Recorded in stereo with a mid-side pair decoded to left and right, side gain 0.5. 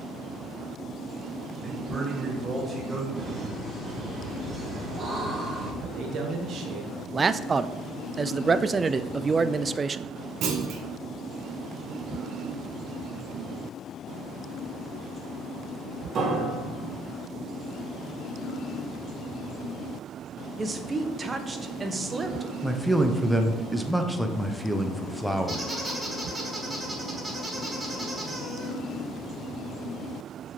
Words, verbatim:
And burning revolt, you go lay down in the shade. Last autumn, as the representative of your administration, his feet touched and slipped. My feeling for them is much like my feeling for flowers.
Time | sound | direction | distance
1.6 | a man speaking | 20° right | 5 m
3.1 | laughter | 40° right | 2.5 m
5.8 | a man speaking | 60° right | 2.0 m
7.1 | a man speaking | 30° right | 0.5 m
10.4 | a clunk | 65° right | 1.4 m
16.1 | a piano | 50° right | 3 m
20.6 | a woman speaking | 30° right | 1.2 m
22.6 | a man speaking | 5° right | 1.1 m
25.5 | a squeak | 20° right | 4.5 m